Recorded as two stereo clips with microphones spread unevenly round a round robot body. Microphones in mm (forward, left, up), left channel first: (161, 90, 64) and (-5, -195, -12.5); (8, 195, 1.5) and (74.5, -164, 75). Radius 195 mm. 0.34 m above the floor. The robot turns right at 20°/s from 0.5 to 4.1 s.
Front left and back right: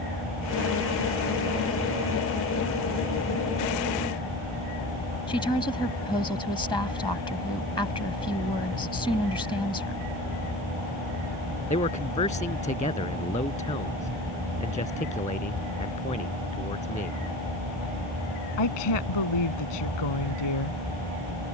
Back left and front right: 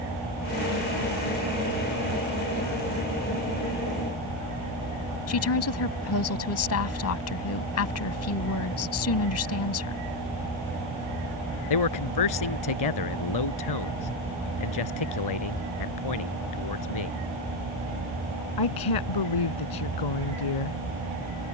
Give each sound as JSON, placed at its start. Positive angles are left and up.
{"t": 5.3, "sound": "a woman speaking", "azimuth_deg": 145}
{"t": 11.7, "sound": "a man speaking", "azimuth_deg": 135}
{"t": 18.6, "sound": "a woman speaking", "azimuth_deg": 85}